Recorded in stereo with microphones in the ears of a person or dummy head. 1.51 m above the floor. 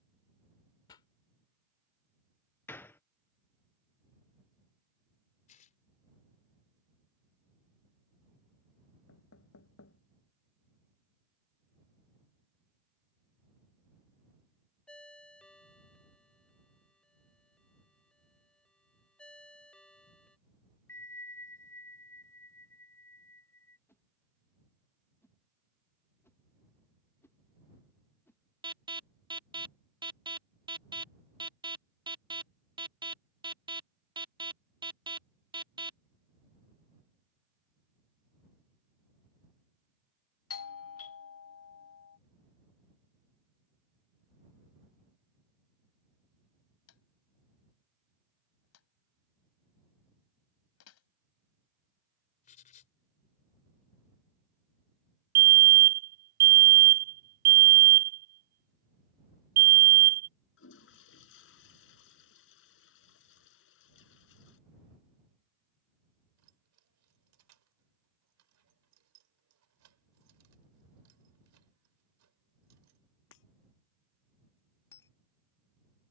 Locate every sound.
0.9 s a pop: 20° left (ahead or behind)
2.7 s a gunshot: 10° left (ahead or behind)
5.5 s tearing paper: 40° left (ahead or behind)
9.1 s knocking: 70° left (ahead or behind)
14.9 s a ringtone: 5° left (ahead or behind)
20.9 s a bell: 15° left (ahead or behind)
23.9 s a whoosh: 15° left (ahead or behind)
28.6 s an alarm: 20° right (ahead or behind)
40.5 s a doorbell: 65° left (ahead or behind)
46.9 s a drawer: 60° left (ahead or behind)
52.4 s writing: 35° left (ahead or behind)
55.4 s a fire alarm: 35° right (ahead or behind)
60.6 s a toilet flushing: 65° left (ahead or behind)
66.4 s keys jangling: 80° right
73.3 s breaking glass: 70° left (ahead or behind)
74.9 s a dropped coin: 15° left (ahead or behind)